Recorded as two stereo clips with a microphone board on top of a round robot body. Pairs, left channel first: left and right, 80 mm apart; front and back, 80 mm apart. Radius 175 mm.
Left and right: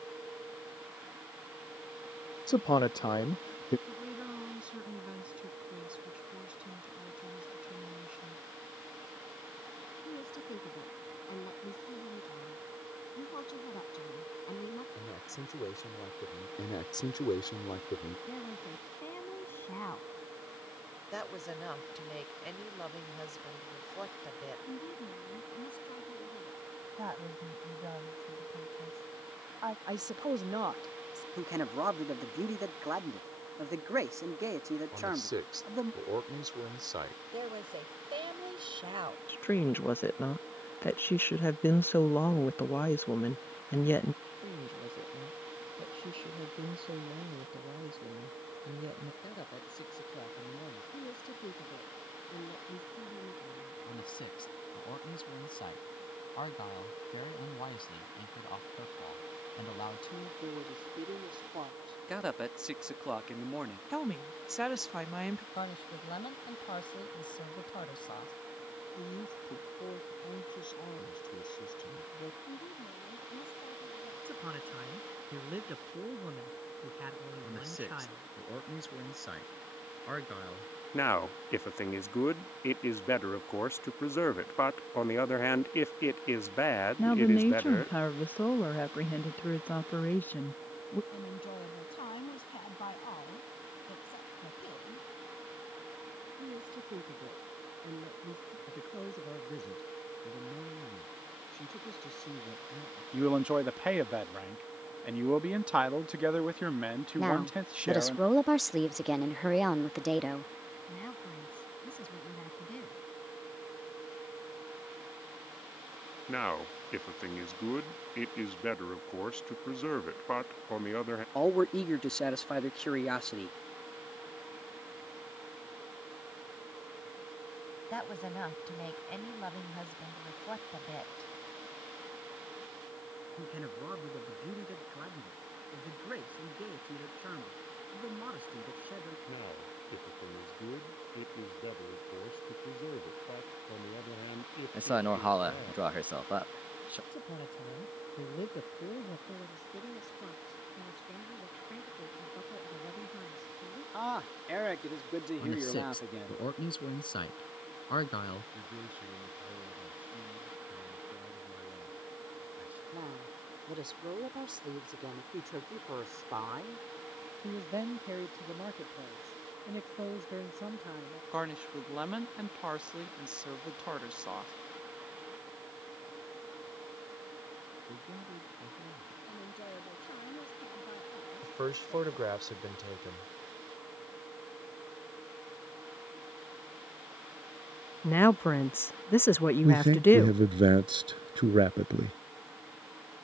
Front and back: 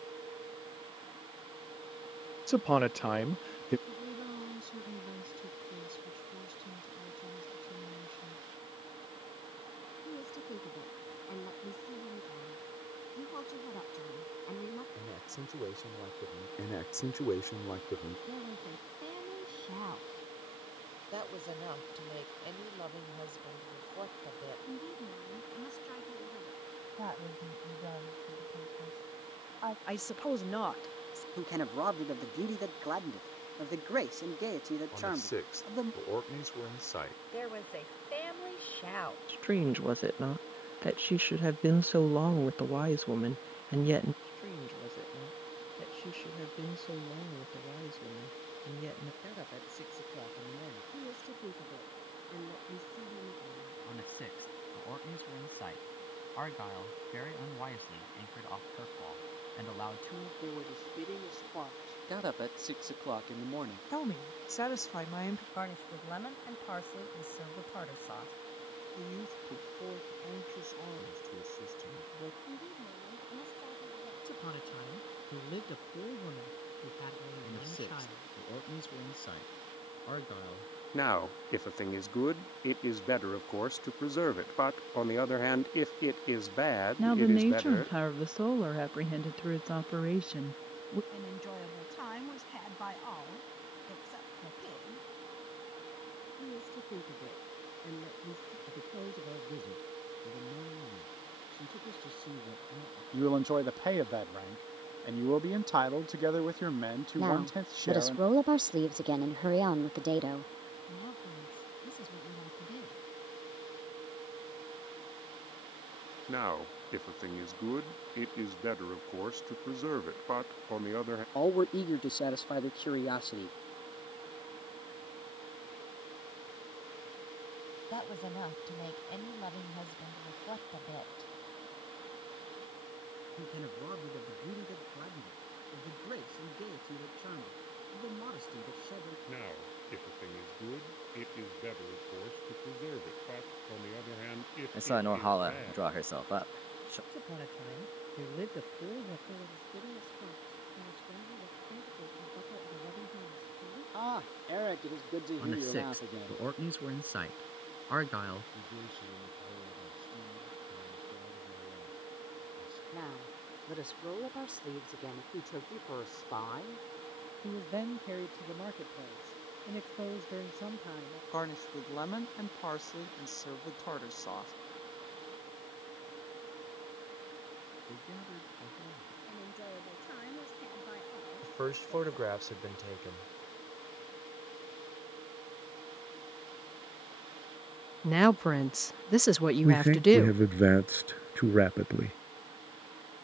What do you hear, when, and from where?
2.5 s a man speaking: 90° left
3.9 s a woman speaking: 165° right
10.1 s a woman speaking: 50° left
14.9 s a man speaking: 140° left
16.6 s a man speaking: 55° left
18.3 s a woman speaking: 155° left
21.1 s a woman speaking: straight behind
24.7 s a woman speaking: 80° left
27.0 s a woman speaking: 145° right
29.9 s a woman speaking: 85° right
31.4 s a man speaking: 140° right
34.9 s a man speaking: 55° right
37.3 s a woman speaking: 70° right
39.3 s a woman speaking: 130° left
44.2 s a woman speaking: 85° right
49.2 s a man speaking: 125° left
50.9 s a woman speaking: 125° left
53.9 s a man speaking: 70° left
60.4 s a woman speaking: 100° right
62.1 s a man speaking: 170° right
63.9 s a woman speaking: 5° right
65.5 s a woman speaking: 65° left
69.0 s a man speaking: 120° left
72.5 s a woman speaking: 80° left
74.2 s a man speaking: 20° right
77.4 s a man speaking: 5° right
80.9 s a man speaking: 35° left
87.0 s a woman speaking: 115° left
91.1 s a woman speaking: 85° left
96.4 s a woman speaking: 60° right
98.7 s a woman speaking: 175° left
103.1 s a man speaking: 165° right
107.2 s a woman speaking: straight behind
110.9 s a woman speaking: 15° left
116.3 s a man speaking: 165° left
121.3 s a man speaking: 10° left
127.9 s a woman speaking: 15° left
133.4 s a man speaking: 160° right
139.3 s a man speaking: 75° left
144.7 s a man speaking: 145° right
147.1 s a man speaking: 110° left
149.3 s a woman speaking: 175° left
153.9 s a man speaking: 170° right
155.4 s a man speaking: 110° left
158.5 s a man speaking: 165° right
162.9 s a woman speaking: 105° right
165.3 s a woman speaking: 40° right
167.4 s a man speaking: 135° right
171.3 s a woman speaking: 15° right
177.9 s a man speaking: 75° right
179.3 s a woman speaking: 60° left
181.4 s a man speaking: 130° right
188.0 s a woman speaking: 90° left
189.6 s a man speaking: 115° right